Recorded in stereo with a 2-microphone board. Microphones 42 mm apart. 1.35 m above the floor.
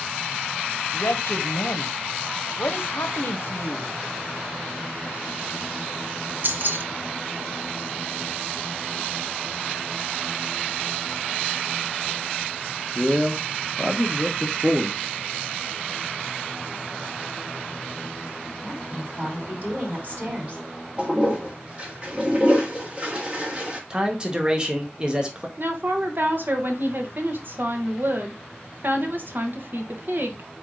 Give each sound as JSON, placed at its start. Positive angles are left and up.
{"t": 0.9, "sound": "a man speaking", "side_deg": 65, "distance_m": 1.0}
{"t": 6.4, "sound": "keys jangling", "side_deg": -50, "distance_m": 0.8}
{"t": 12.9, "sound": "a man speaking", "side_deg": -5, "distance_m": 0.9}
{"t": 18.6, "sound": "a woman speaking", "side_deg": -40, "distance_m": 4.0}
{"t": 21.0, "sound": "a toilet flushing", "side_deg": -25, "distance_m": 1.5}
{"t": 23.9, "sound": "a man speaking", "side_deg": -20, "distance_m": 0.9}
{"t": 25.6, "sound": "a woman speaking", "side_deg": -55, "distance_m": 1.4}